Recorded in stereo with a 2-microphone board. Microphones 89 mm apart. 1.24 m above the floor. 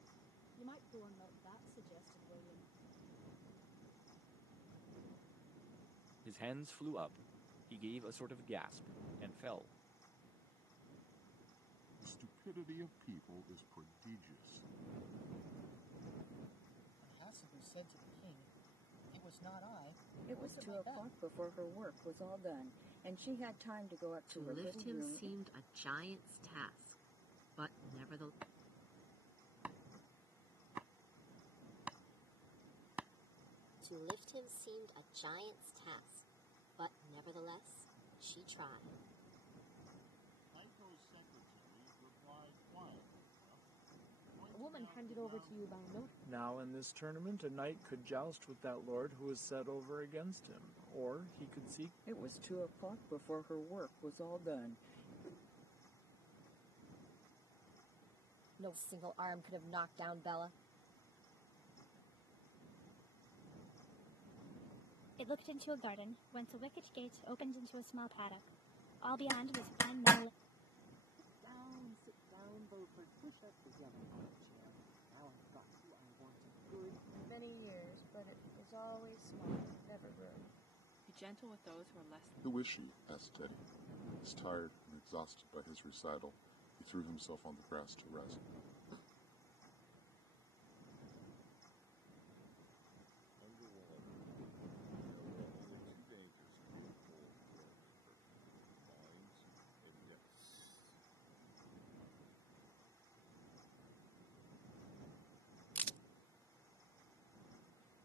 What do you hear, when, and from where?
0.6 s a woman speaking: 75° left (ahead or behind)
6.2 s a man speaking: 15° right (ahead or behind)
12.0 s a man speaking: 25° right (ahead or behind)
17.0 s a man speaking: 90° left
20.3 s a woman speaking: 25° right (ahead or behind)
24.3 s a woman speaking: 15° right (ahead or behind)
28.4 s chopping: 15° right (ahead or behind)
33.8 s a woman speaking: 70° right (ahead or behind)
40.5 s a man speaking: 80° right
44.5 s a woman speaking: 40° left (ahead or behind)
46.2 s a man speaking: 25° right (ahead or behind)
52.1 s a woman speaking: 25° left (ahead or behind)
55.2 s a whoosh: 30° left (ahead or behind)
58.6 s a woman speaking: 65° right (ahead or behind)
65.2 s a woman speaking: 85° left
69.3 s a zipper: 30° left (ahead or behind)
71.2 s a woman speaking: 55° right (ahead or behind)
77.3 s a woman speaking: 35° left (ahead or behind)
81.1 s a woman speaking: centre (ahead or behind)
82.4 s a man speaking: 85° left
88.9 s a snare drum: 60° right (ahead or behind)
93.4 s a man speaking: 55° right (ahead or behind)
100.3 s a squeak: 45° right (ahead or behind)
105.8 s a crack: 20° left (ahead or behind)